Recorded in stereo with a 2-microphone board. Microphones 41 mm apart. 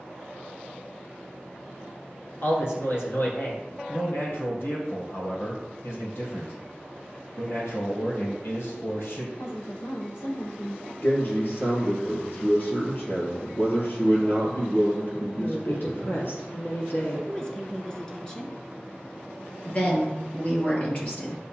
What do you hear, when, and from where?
2.4 s a man speaking: 65° left (ahead or behind), 3 m
3.9 s a man speaking: 65° left (ahead or behind), 3 m
9.4 s a woman speaking: 55° left (ahead or behind), 3 m
11.0 s a man speaking: 55° left (ahead or behind), 2.5 m
15.4 s a woman speaking: 55° left (ahead or behind), 2 m
17.3 s a woman speaking: 20° left (ahead or behind), 1.1 m
19.6 s a woman speaking: 35° left (ahead or behind), 2.5 m